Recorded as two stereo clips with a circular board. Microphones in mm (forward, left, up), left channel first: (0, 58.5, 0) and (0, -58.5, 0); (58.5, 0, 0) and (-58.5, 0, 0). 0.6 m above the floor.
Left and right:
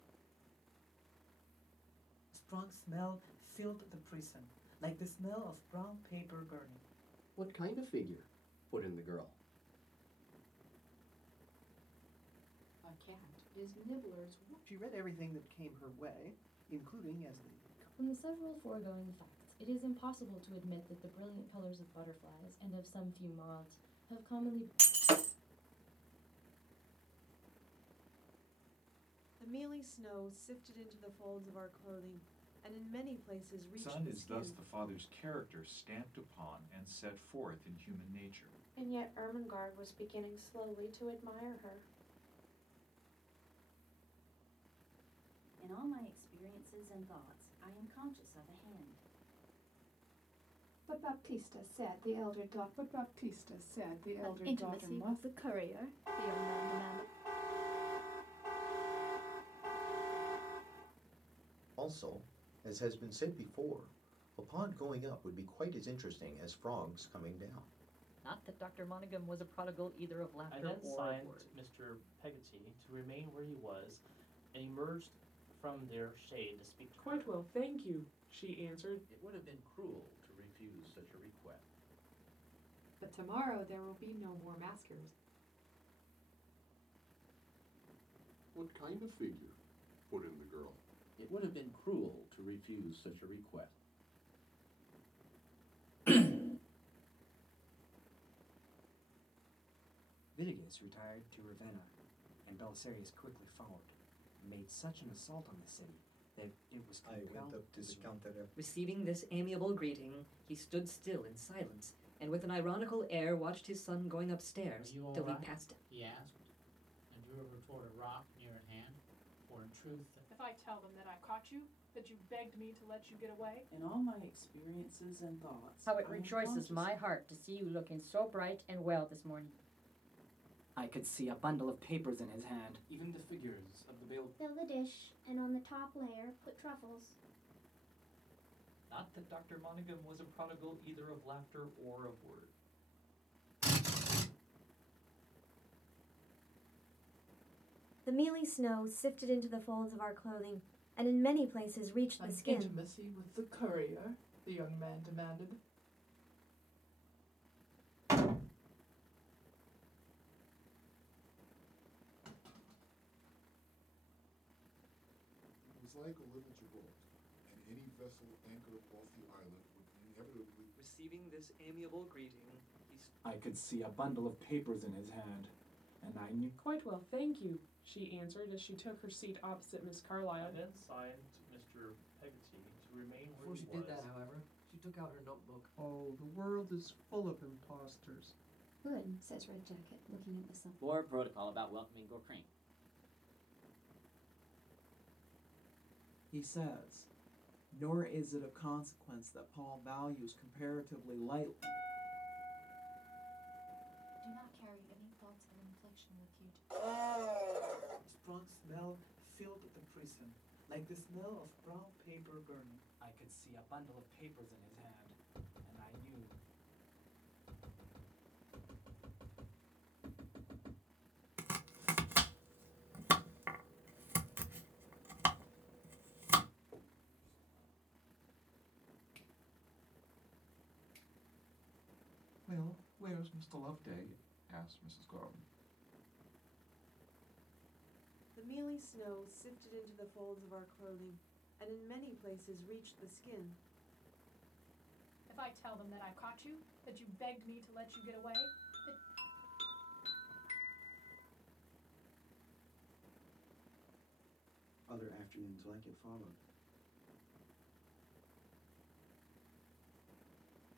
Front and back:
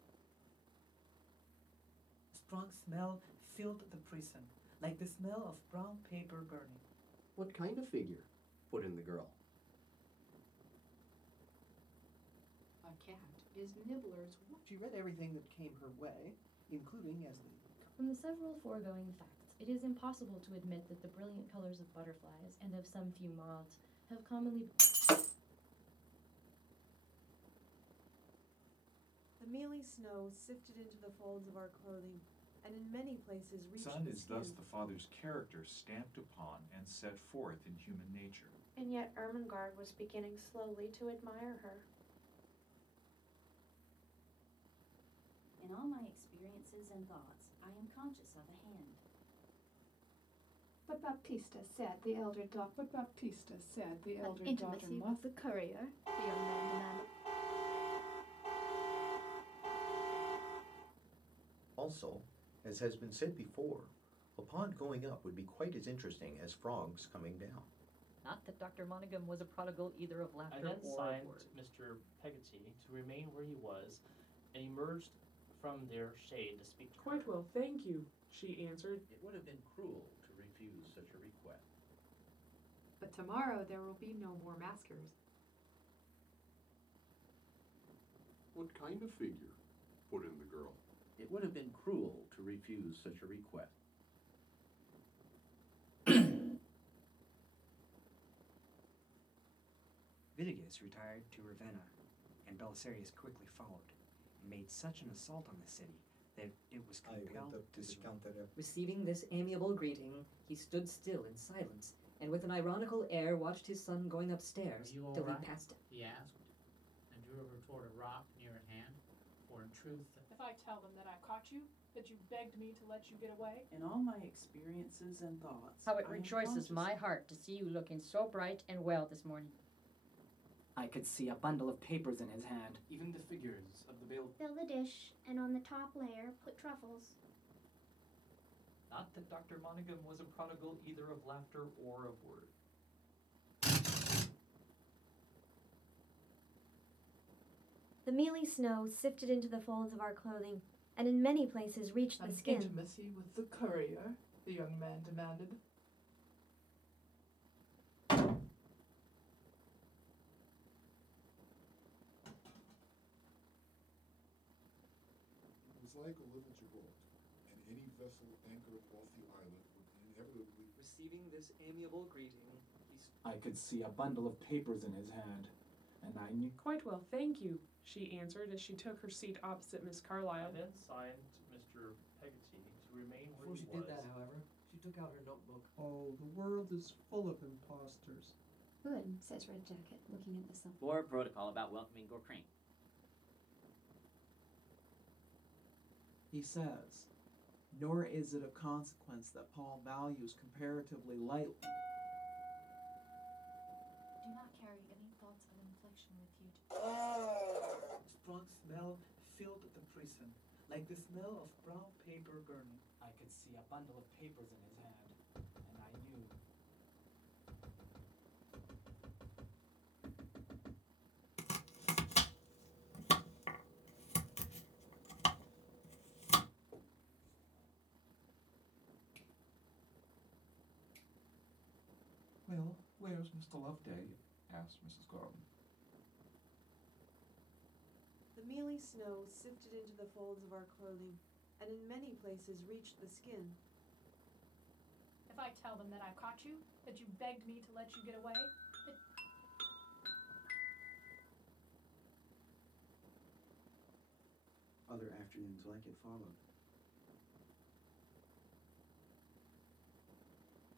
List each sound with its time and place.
2.3 s a man speaking: 125° left, 1.0 m
7.4 s a man speaking: 125° left, 0.7 m
12.8 s a woman speaking: 95° left, 1.4 m
14.7 s a man speaking: 15° left, 1.0 m
18.0 s a woman speaking: 100° left, 1.0 m
24.8 s breaking glass: 60° right, 1.9 m
29.4 s a woman speaking: 170° left, 0.6 m
33.8 s a man speaking: 45° right, 0.9 m
38.8 s a woman speaking: 75° left, 1.3 m
45.6 s a woman speaking: 20° right, 1.5 m
50.9 s a woman speaking: 40° right, 1.4 m
52.8 s a woman speaking: 30° right, 1.3 m
54.2 s a woman speaking: 60° right, 0.5 m
56.0 s a buzzer: 30° right, 1.8 m
61.8 s a man speaking: 120° right, 0.8 m
68.2 s a man speaking: 135° left, 0.6 m
70.5 s a man speaking: 35° right, 2 m
77.0 s a woman speaking: 10° left, 1.2 m
79.1 s a man speaking: 15° right, 2 m
83.0 s a woman speaking: 90° right, 1.2 m
88.5 s a man speaking: 65° right, 1.0 m
91.2 s a man speaking: 70° left, 0.8 m
96.1 s throat clearing: 60° left, 0.7 m
100.3 s a man speaking: 80° left, 0.6 m
107.0 s a man speaking: 15° right, 1.8 m
108.6 s a man speaking: 5° left, 1.0 m
114.8 s a man speaking: 60° right, 2.5 m
120.3 s a woman speaking: 5° right, 1.4 m
123.7 s a woman speaking: 75° left, 1.0 m
125.9 s a woman speaking: 110° right, 0.5 m
130.8 s a man speaking: 50° right, 0.6 m
132.9 s a man speaking: 50° left, 1.2 m
134.4 s a woman speaking: 100° left, 1.3 m
138.9 s a man speaking: 60° right, 1.7 m
143.6 s a drill: 25° right, 2.0 m
148.1 s a woman speaking: 125° left, 0.5 m
152.2 s a woman speaking: 55° right, 1.5 m
158.1 s a door slam: 35° right, 0.9 m
162.2 s a clunk: 10° right, 1.9 m
165.6 s a man speaking: 5° left, 1.5 m
170.8 s a man speaking: 170° left, 0.9 m
173.2 s a man speaking: 30° left, 0.7 m
176.6 s a woman speaking: 85° left, 0.7 m
180.4 s a man speaking: 60° right, 1.6 m
183.3 s a man speaking: straight ahead, 1.5 m
185.8 s a woman speaking: 175° left, 1.1 m
188.8 s a woman speaking: 110° right, 1.2 m
190.8 s a man speaking: 75° right, 0.7 m
196.3 s a woman speaking: 55° left, 0.6 m
201.6 s a guitar: 20° right, 2.5 m
204.2 s a woman speaking: 40° right, 2 m
206.7 s a blender: 15° right, 1.5 m
208.1 s a man speaking: 35° right, 1.6 m
213.0 s a man speaking: straight ahead, 1.5 m
215.3 s tapping: 45° right, 1.6 m
221.4 s chopping: 20° right, 0.5 m
226.7 s a finger snap: 5° left, 1.4 m
232.5 s a man speaking: 10° right, 1.8 m
238.4 s a woman speaking: 140° left, 0.8 m
245.3 s a woman speaking: 125° left, 1.2 m
247.9 s a chime: 75° left, 0.9 m
254.9 s a man speaking: 50° left, 1.2 m